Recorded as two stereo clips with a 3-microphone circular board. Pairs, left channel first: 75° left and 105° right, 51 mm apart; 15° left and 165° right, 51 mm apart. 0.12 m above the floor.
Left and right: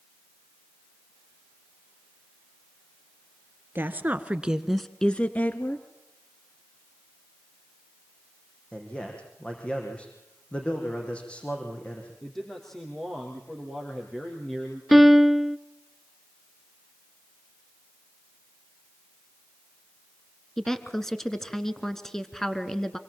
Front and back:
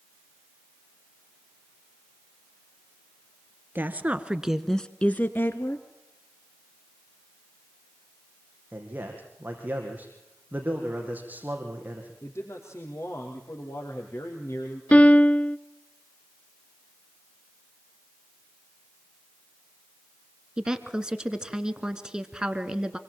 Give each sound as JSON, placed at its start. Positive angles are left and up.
{"t": 3.8, "sound": "a woman speaking", "azimuth_deg": -130, "distance_m": 1.8}
{"t": 8.7, "sound": "a man speaking", "azimuth_deg": 140, "distance_m": 4.5}
{"t": 12.2, "sound": "a man speaking", "azimuth_deg": -10, "distance_m": 4.5}
{"t": 14.9, "sound": "a piano", "azimuth_deg": -20, "distance_m": 0.9}
{"t": 20.6, "sound": "a woman speaking", "azimuth_deg": 145, "distance_m": 1.4}